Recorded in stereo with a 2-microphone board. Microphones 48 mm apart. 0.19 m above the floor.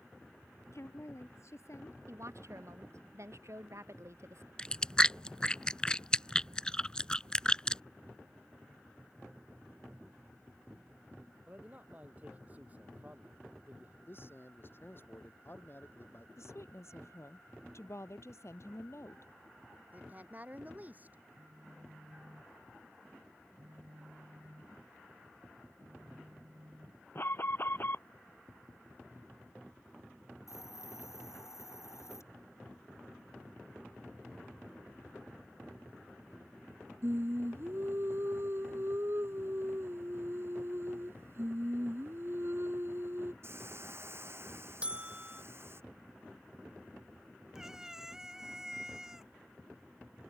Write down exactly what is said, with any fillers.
Count my legs, she said. He watched her a moment, then strode rapidly to the side. But I did not mind taking Susan from them. This sand was transported automatically by the sweetness of her to bother to send him a note. It can't matter in the least.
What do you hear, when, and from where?
0.7 s a woman speaking: 65° left (ahead or behind)
2.1 s a woman speaking: 65° right (ahead or behind)
4.6 s chewing: 20° left (ahead or behind)
11.5 s a man speaking: 30° right (ahead or behind)
14.1 s a man speaking: 45° left (ahead or behind)
16.4 s a woman speaking: 60° left (ahead or behind)
19.9 s a woman speaking: 35° right (ahead or behind)
21.3 s a phone buzzing: 65° right (ahead or behind)
27.1 s an alarm: 45° left (ahead or behind)
30.5 s a hiss: 75° left (ahead or behind)
37.0 s singing: 50° right (ahead or behind)
43.4 s a hiss: 55° right (ahead or behind)
44.8 s a buzzer: 20° right (ahead or behind)
47.5 s a cat meowing: 10° right (ahead or behind)